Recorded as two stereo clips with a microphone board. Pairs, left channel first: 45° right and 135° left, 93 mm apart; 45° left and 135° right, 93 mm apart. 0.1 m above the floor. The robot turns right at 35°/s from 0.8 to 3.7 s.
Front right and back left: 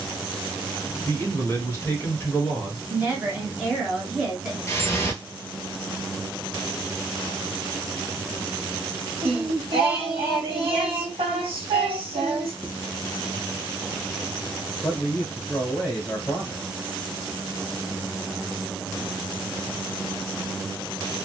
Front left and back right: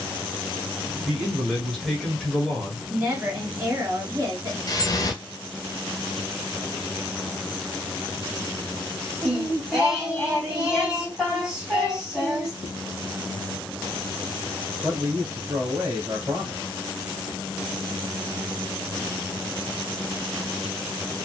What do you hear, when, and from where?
1.1 s a man speaking: 60° right, 1.2 m; by 2.8 s straight ahead, 1.2 m
2.9 s a woman speaking: straight behind, 1.5 m; by 4.6 s 155° right, 1.5 m
4.7 s dripping: 10° left, 0.6 m
9.2 s singing: 140° left, 1.4 m
12.6 s a zipper: 60° right, 1.5 m
14.8 s a man speaking: 100° right, 1.2 m